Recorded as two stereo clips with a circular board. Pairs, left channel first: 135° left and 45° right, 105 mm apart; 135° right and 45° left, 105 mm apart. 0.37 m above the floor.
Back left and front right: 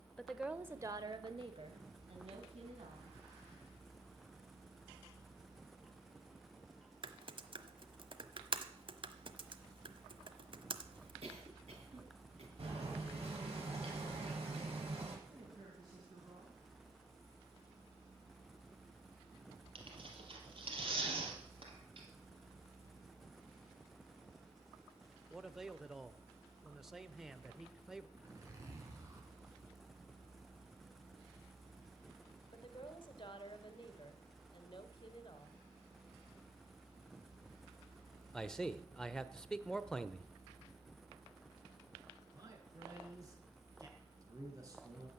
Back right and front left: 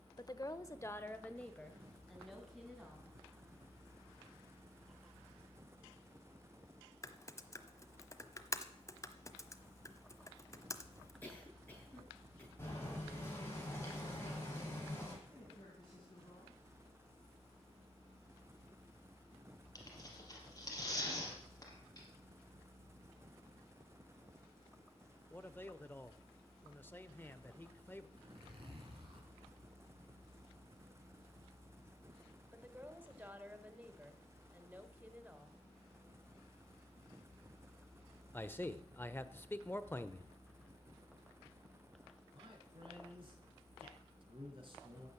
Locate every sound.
0.2 s a woman speaking: 145° right, 1.2 m; by 3.2 s 40° right, 3.5 m
7.0 s typing on a keyboard: 75° right, 1.2 m
11.2 s a cough: 65° right, 7.5 m
12.6 s boiling: 70° right, 9.5 m
15.2 s a man speaking: 95° right, 4.5 m
19.8 s tearing paper: 80° right, 3.5 m
25.3 s a man speaking: 125° right, 0.8 m
28.2 s a zipper: 15° left, 4.5 m
32.5 s a woman speaking: 115° left, 1.8 m
38.3 s a man speaking: 150° right, 1.0 m
42.3 s a man speaking: 10° left, 5 m